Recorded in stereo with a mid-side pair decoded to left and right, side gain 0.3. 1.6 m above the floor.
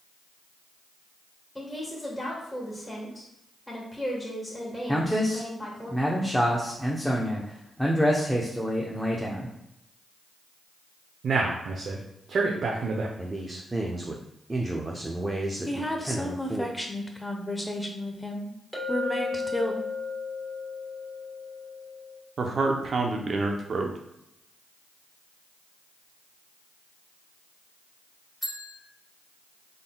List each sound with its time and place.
1.6 s a woman speaking: 15° left, 1.4 m
4.9 s a man speaking: straight ahead, 0.8 m
11.2 s a man speaking: 65° right, 0.7 m
13.2 s a man speaking: 25° right, 0.6 m
15.7 s a woman speaking: 10° left, 0.9 m
18.7 s a clink: 10° right, 1.6 m
22.4 s a man speaking: 60° right, 0.8 m
28.4 s a bell: 5° right, 1.4 m